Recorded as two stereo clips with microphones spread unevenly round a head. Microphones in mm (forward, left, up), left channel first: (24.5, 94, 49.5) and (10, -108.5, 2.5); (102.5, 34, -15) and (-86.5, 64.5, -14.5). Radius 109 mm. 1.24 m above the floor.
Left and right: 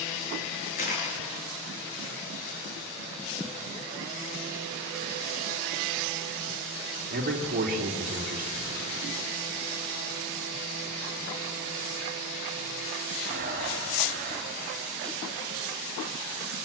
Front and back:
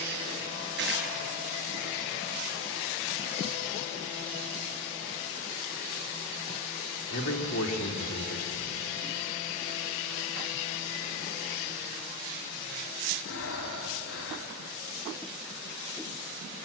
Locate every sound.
0.8 s a dropped coin: 140° left, 6 m
7.1 s a man speaking: 40° right, 3.5 m
13.2 s breathing: 40° right, 3.5 m